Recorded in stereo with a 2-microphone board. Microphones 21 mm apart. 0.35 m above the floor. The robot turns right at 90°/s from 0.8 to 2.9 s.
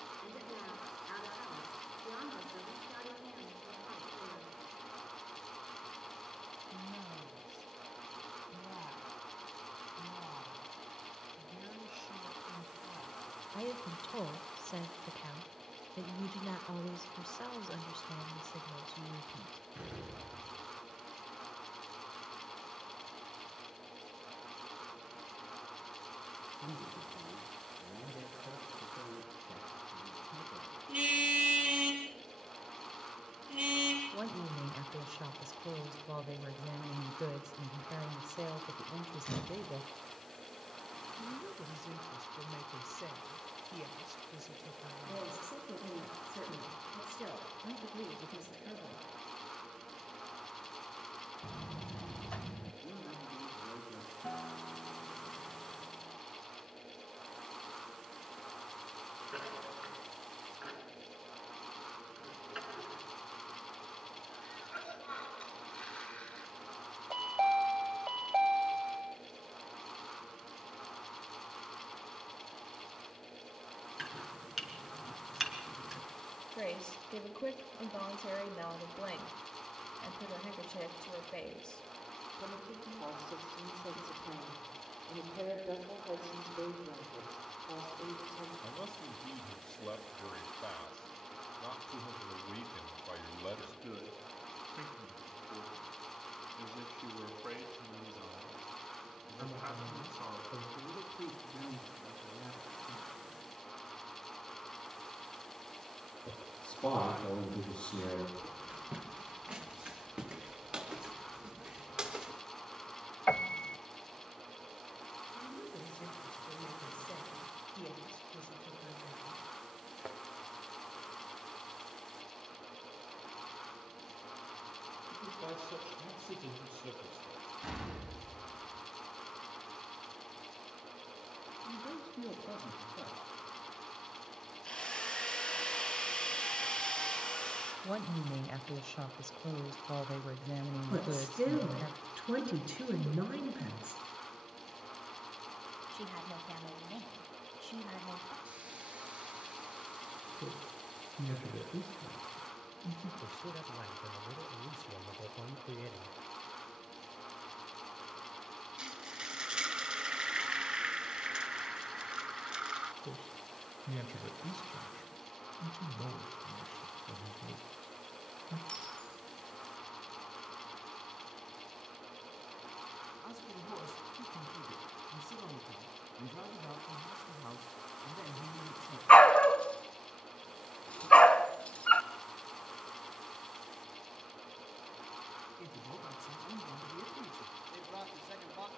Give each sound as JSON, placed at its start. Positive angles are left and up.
{"t": 0.2, "sound": "a woman speaking", "azimuth_deg": 120, "distance_m": 5.0}
{"t": 6.7, "sound": "a woman speaking", "side_deg": -15, "distance_m": 3.0}
{"t": 13.5, "sound": "a woman speaking", "side_deg": 30, "distance_m": 1.1}
{"t": 19.7, "sound": "an explosion", "side_deg": -70, "distance_m": 5.0}
{"t": 26.6, "sound": "a man speaking", "side_deg": -80, "distance_m": 7.0}
{"t": 30.9, "sound": "a car horn", "side_deg": -60, "distance_m": 5.5}
{"t": 34.1, "sound": "a woman speaking", "side_deg": -20, "distance_m": 1.3}
{"t": 39.2, "sound": "a camera shutter", "side_deg": 40, "distance_m": 0.9}
{"t": 41.2, "sound": "a woman speaking", "side_deg": -10, "distance_m": 0.9}
{"t": 45.1, "sound": "a woman speaking", "side_deg": -25, "distance_m": 6.5}
{"t": 51.4, "sound": "a buzzer", "side_deg": 65, "distance_m": 0.6}
{"t": 52.8, "sound": "a man speaking", "side_deg": 40, "distance_m": 4.5}
{"t": 54.2, "sound": "a guitar", "side_deg": 50, "distance_m": 0.7}
{"t": 59.2, "sound": "a rattle", "side_deg": -40, "distance_m": 7.0}
{"t": 64.3, "sound": "a cough", "side_deg": 50, "distance_m": 5.5}
{"t": 67.1, "sound": "a chime", "side_deg": -40, "distance_m": 0.8}
{"t": 74.0, "sound": "chopping", "side_deg": -5, "distance_m": 3.5}
{"t": 76.5, "sound": "a woman speaking", "side_deg": 30, "distance_m": 1.3}
{"t": 82.4, "sound": "a woman speaking", "side_deg": -65, "distance_m": 9.5}
{"t": 88.6, "sound": "a man speaking", "side_deg": 10, "distance_m": 1.6}
{"t": 93.6, "sound": "a man speaking", "side_deg": -50, "distance_m": 3.0}
{"t": 99.4, "sound": "a man speaking", "side_deg": 0, "distance_m": 8.5}
{"t": 100.8, "sound": "a man speaking", "side_deg": 50, "distance_m": 3.5}
{"t": 106.3, "sound": "a man speaking", "side_deg": 35, "distance_m": 9.0}
{"t": 108.4, "sound": "footsteps", "side_deg": -70, "distance_m": 2.5}
{"t": 113.3, "sound": "a piano", "side_deg": 65, "distance_m": 0.6}
{"t": 115.3, "sound": "a woman speaking", "side_deg": 55, "distance_m": 5.5}
{"t": 120.0, "sound": "a thud", "side_deg": -30, "distance_m": 3.5}
{"t": 125.1, "sound": "a man speaking", "side_deg": -65, "distance_m": 7.5}
{"t": 127.6, "sound": "an explosion", "side_deg": -40, "distance_m": 2.5}
{"t": 131.7, "sound": "a man speaking", "side_deg": 40, "distance_m": 5.0}
{"t": 134.6, "sound": "a drill", "side_deg": 35, "distance_m": 6.5}
{"t": 137.8, "sound": "a woman speaking", "side_deg": 30, "distance_m": 1.2}
{"t": 140.9, "sound": "a woman speaking", "side_deg": -75, "distance_m": 5.5}
{"t": 145.9, "sound": "a woman speaking", "side_deg": -15, "distance_m": 1.6}
{"t": 148.4, "sound": "a hiss", "side_deg": -75, "distance_m": 2.0}
{"t": 150.4, "sound": "a man speaking", "side_deg": 15, "distance_m": 6.5}
{"t": 153.2, "sound": "a man speaking", "side_deg": -15, "distance_m": 1.4}
{"t": 158.8, "sound": "frying", "side_deg": -45, "distance_m": 0.8}
{"t": 163.0, "sound": "a man speaking", "side_deg": 25, "distance_m": 1.6}
{"t": 168.7, "sound": "breaking glass", "side_deg": 45, "distance_m": 8.5}
{"t": 173.2, "sound": "a man speaking", "side_deg": 0, "distance_m": 3.0}
{"t": 179.1, "sound": "a dog barking", "side_deg": 75, "distance_m": 0.7}
{"t": 185.6, "sound": "a man speaking", "side_deg": -15, "distance_m": 3.5}
{"t": 187.7, "sound": "a man speaking", "side_deg": -35, "distance_m": 2.5}